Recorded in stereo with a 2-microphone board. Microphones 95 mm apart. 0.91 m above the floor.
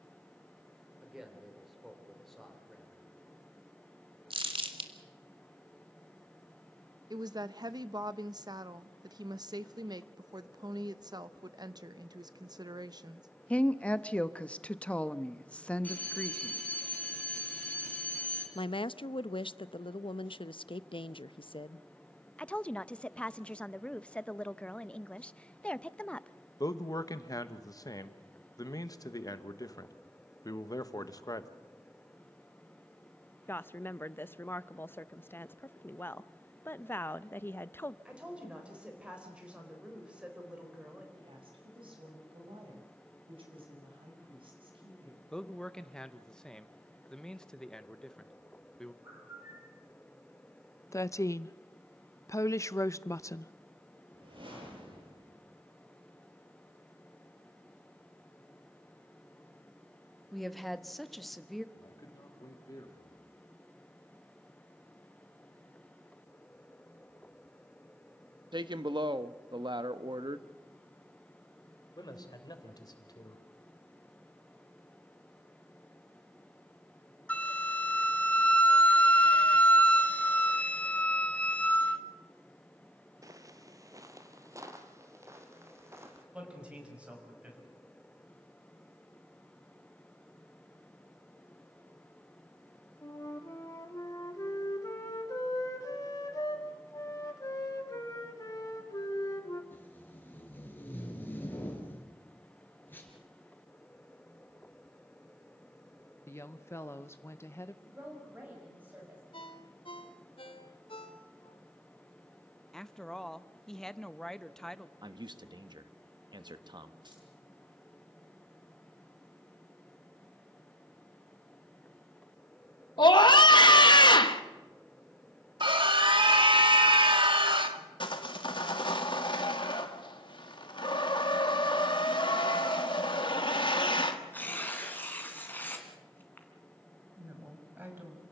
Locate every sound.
1.0 s a man speaking: 5° right (ahead or behind), 4 m; by 3.1 s 10° left (ahead or behind), 4 m
4.3 s crumpling: 65° right (ahead or behind), 2.5 m
7.1 s a woman speaking: 45° right (ahead or behind), 0.8 m
13.5 s a woman speaking: 15° left (ahead or behind), 0.8 m
15.8 s a bell: 15° left (ahead or behind), 4.5 m
18.6 s a woman speaking: 65° left (ahead or behind), 0.6 m
22.4 s a woman speaking: 10° left (ahead or behind), 0.6 m
26.6 s a man speaking: 40° left (ahead or behind), 1.2 m
33.5 s a woman speaking: 25° left (ahead or behind), 0.6 m
38.0 s a woman speaking: 10° right (ahead or behind), 4 m
41.2 s a woman speaking: 65° right (ahead or behind), 6.5 m
45.3 s a man speaking: 10° left (ahead or behind), 0.9 m
49.0 s a bird: 25° right (ahead or behind), 6.5 m
50.9 s a woman speaking: 35° left (ahead or behind), 0.6 m
54.1 s a whoosh: 70° right (ahead or behind), 9.5 m
60.3 s a woman speaking: centre (ahead or behind), 1.2 m
61.8 s a man speaking: 40° left (ahead or behind), 2.5 m
68.5 s a woman speaking: 55° right (ahead or behind), 1.1 m
72.0 s a man speaking: 45° left (ahead or behind), 3 m
77.3 s a flute: 15° left (ahead or behind), 0.9 m
83.2 s footsteps: 35° right (ahead or behind), 1.1 m; by 86.2 s 30° right (ahead or behind), 2.5 m
86.3 s a man speaking: 10° right (ahead or behind), 6 m
93.0 s a flute: 35° left (ahead or behind), 2.5 m
99.7 s tape being pulled: 20° left (ahead or behind), 3.5 m
106.3 s a woman speaking: 30° left (ahead or behind), 0.7 m
107.9 s a woman speaking: 20° right (ahead or behind), 5.5 m
109.3 s a ringtone: 70° left (ahead or behind), 2 m
112.7 s a woman speaking: 5° left (ahead or behind), 0.6 m
115.0 s a man speaking: 50° right (ahead or behind), 1.2 m
117.0 s keys jangling: 55° right (ahead or behind), 7 m
123.0 s a scream: 55° left (ahead or behind), 1.6 m
125.6 s a scream: 60° right (ahead or behind), 2 m
128.0 s sawing: 60° left (ahead or behind), 1.7 m
134.3 s tearing paper: 20° left (ahead or behind), 3 m
137.2 s a woman speaking: 20° right (ahead or behind), 4.5 m